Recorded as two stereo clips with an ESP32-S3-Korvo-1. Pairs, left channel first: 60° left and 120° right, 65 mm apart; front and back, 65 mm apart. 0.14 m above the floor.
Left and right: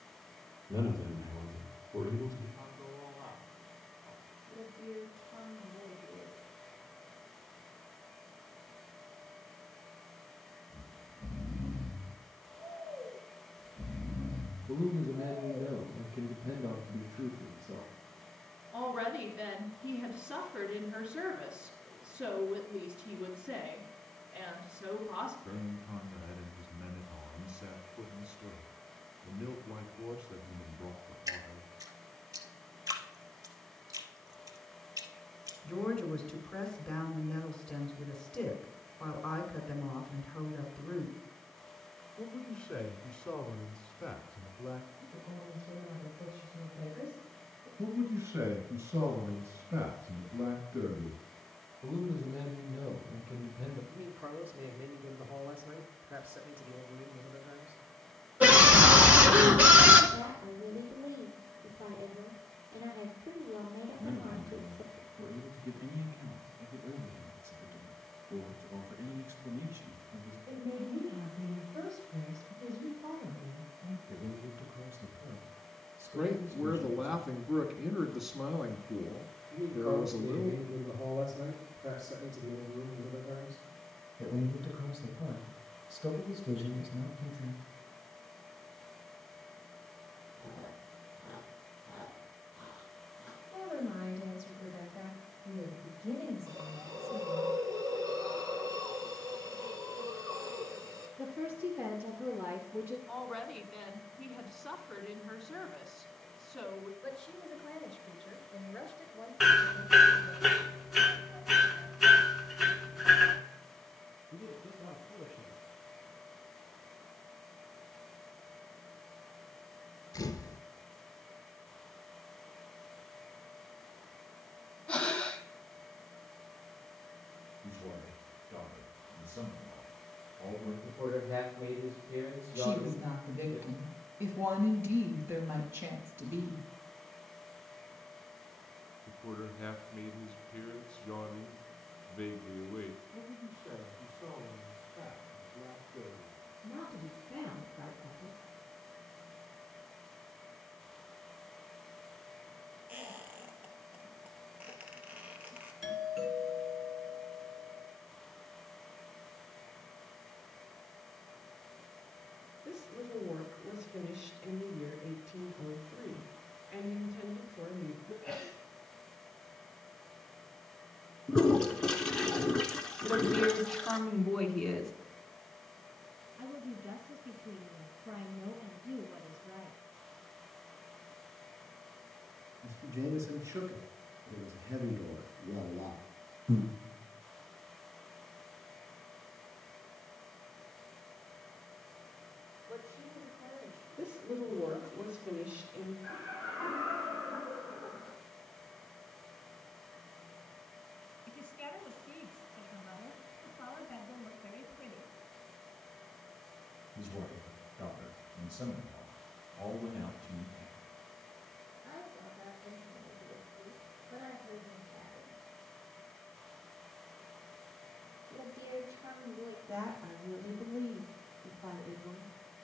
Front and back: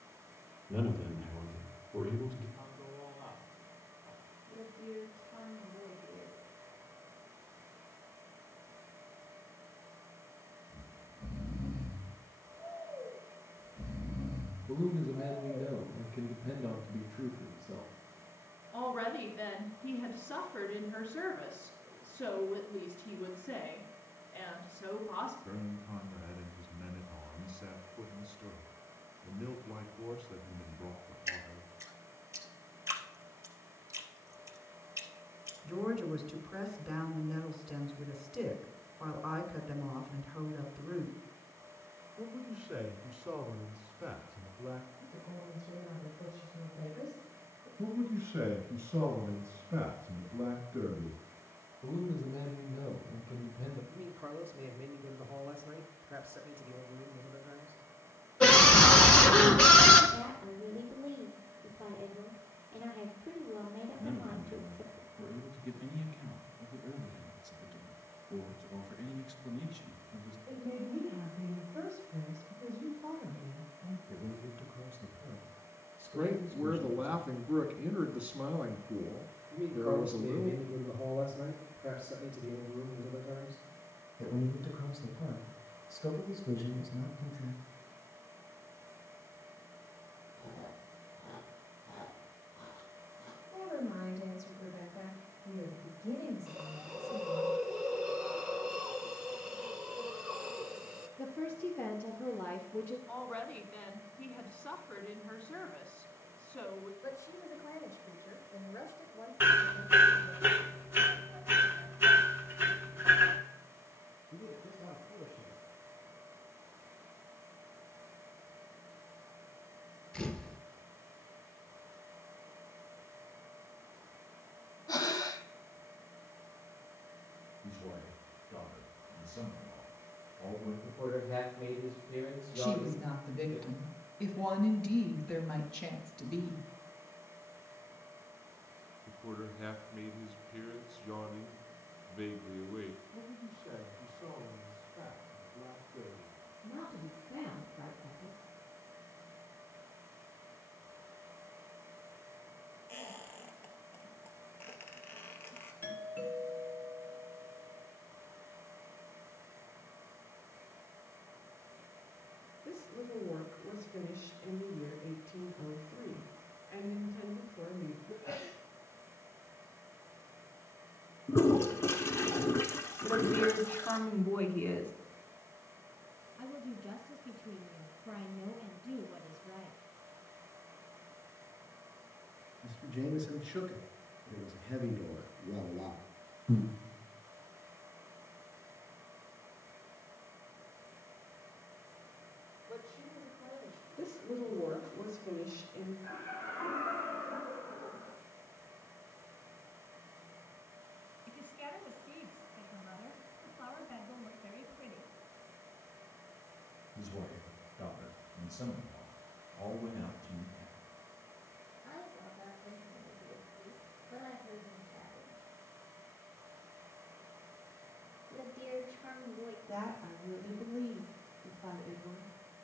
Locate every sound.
0.7 s a man speaking: 110° right, 3.5 m
2.6 s a man speaking: 55° right, 4.5 m
4.5 s a woman speaking: 30° right, 6.5 m
10.7 s snoring: 50° right, 6.5 m
14.7 s a man speaking: 90° right, 2 m
18.7 s a woman speaking: 50° right, 2 m
25.4 s a man speaking: 135° right, 1.6 m
31.3 s dripping: 140° right, 1.0 m
35.6 s a woman speaking: 110° left, 1.6 m
42.2 s a man speaking: 120° left, 1.2 m
45.0 s a woman speaking: 35° right, 5 m
47.8 s a man speaking: 155° right, 1.8 m
51.8 s a man speaking: 45° right, 4.5 m
53.9 s a man speaking: 155° right, 1.4 m
58.4 s a scream: 65° right, 2.0 m
60.1 s a woman speaking: 115° right, 3.5 m
64.0 s a man speaking: 85° right, 2.5 m
70.5 s a woman speaking: 135° right, 2.5 m
74.1 s a man speaking: 145° right, 2 m
76.2 s a man speaking: 165° left, 1.1 m
79.5 s a man speaking: 115° right, 3 m
84.2 s a man speaking: 40° right, 5.5 m
90.4 s chewing: 40° right, 5.5 m
93.5 s a woman speaking: 40° right, 6.5 m
96.5 s a hiss: 105° right, 1.0 m
101.2 s a woman speaking: 60° right, 2.5 m
103.1 s a woman speaking: 15° right, 1.1 m
107.0 s a woman speaking: 20° right, 1.8 m
109.4 s hammering: 155° left, 0.9 m
114.3 s a man speaking: 20° right, 4 m
120.1 s a camera shutter: 80° left, 0.6 m
124.9 s breathing: 10° right, 0.7 m
127.6 s a man speaking: 55° right, 5 m
130.8 s a man speaking: 50° right, 6 m
132.6 s a woman speaking: 75° right, 2.5 m
139.1 s a man speaking: 90° left, 1.1 m
143.1 s a man speaking: 60° right, 5 m
146.6 s a woman speaking: 20° right, 3 m
152.9 s a squeak: 55° right, 1.1 m
155.8 s a doorbell: 35° right, 2 m
162.7 s a woman speaking: 40° right, 2.5 m
168.1 s a sneeze: 20° right, 2.5 m
171.3 s a toilet flushing: 10° right, 1.0 m
173.0 s a woman speaking: 15° right, 1.2 m
176.4 s a woman speaking: 90° right, 1.5 m
182.6 s a man speaking: 105° right, 2.5 m
186.5 s breathing: 125° right, 0.9 m
192.7 s a woman speaking: 75° right, 4.5 m
194.0 s a woman speaking: 50° right, 3 m
196.0 s laughter: 40° right, 5.5 m
201.3 s a woman speaking: 20° left, 1.5 m
206.9 s a man speaking: 40° right, 6 m
211.8 s a woman speaking: 55° right, 2 m
218.3 s a woman speaking: 120° right, 2.5 m
219.7 s a woman speaking: 50° right, 4.5 m